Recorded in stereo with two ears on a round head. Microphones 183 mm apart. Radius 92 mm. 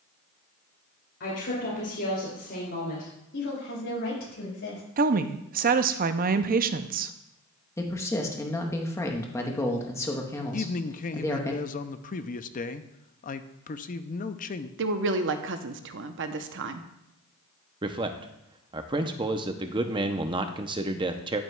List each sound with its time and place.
1.2 s a woman speaking: 55° left (ahead or behind), 3.5 m
3.3 s a woman speaking: 65° left (ahead or behind), 4.5 m
5.0 s a woman speaking: 40° right (ahead or behind), 0.5 m
7.8 s a man speaking: 15° left (ahead or behind), 0.9 m
10.5 s a man speaking: 40° left (ahead or behind), 0.5 m
14.8 s a woman speaking: 60° right (ahead or behind), 0.8 m
17.8 s a man speaking: 20° right (ahead or behind), 0.6 m